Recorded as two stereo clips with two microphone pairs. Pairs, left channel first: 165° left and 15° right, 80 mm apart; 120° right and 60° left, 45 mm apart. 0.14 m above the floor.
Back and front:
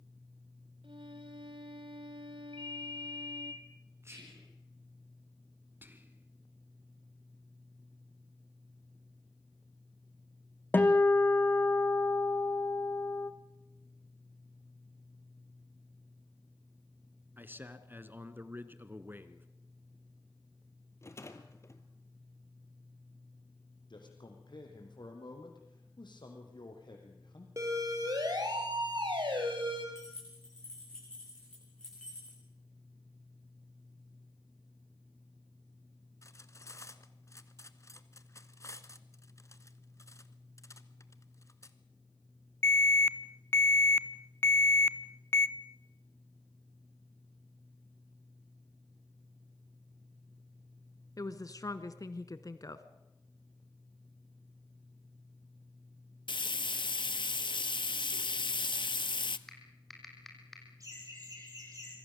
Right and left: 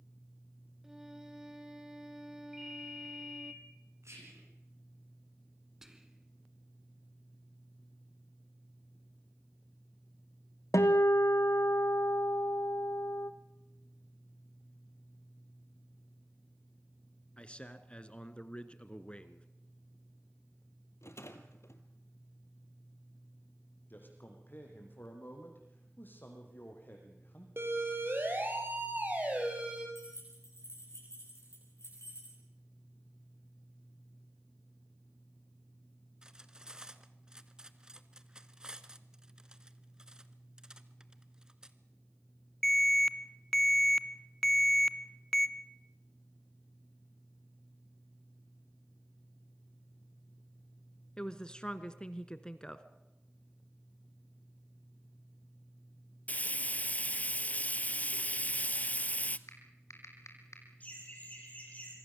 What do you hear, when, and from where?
0.8 s a violin: 20° right, 1.5 m
2.5 s a ringtone: 25° right, 8.5 m
4.0 s whispering: 40° left, 7 m
5.8 s whispering: 5° right, 1.4 m
10.7 s a guitar: 125° right, 1.6 m
17.4 s a man speaking: 70° right, 1.5 m
21.0 s a rattle: 140° right, 1.9 m
23.9 s a man speaking: 170° right, 5.5 m
27.6 s a siren: 35° left, 4 m; by 29.9 s 10° right, 5.5 m
29.9 s keys jangling: 115° right, 9 m
36.2 s cutlery clinking: 130° left, 1.0 m
42.6 s an alarm: 160° left, 0.8 m
51.2 s a woman speaking: 175° left, 1.4 m
56.3 s frying: straight behind, 0.7 m
59.5 s typing on a keyboard: 105° right, 3.5 m
60.8 s laughter: 65° right, 7 m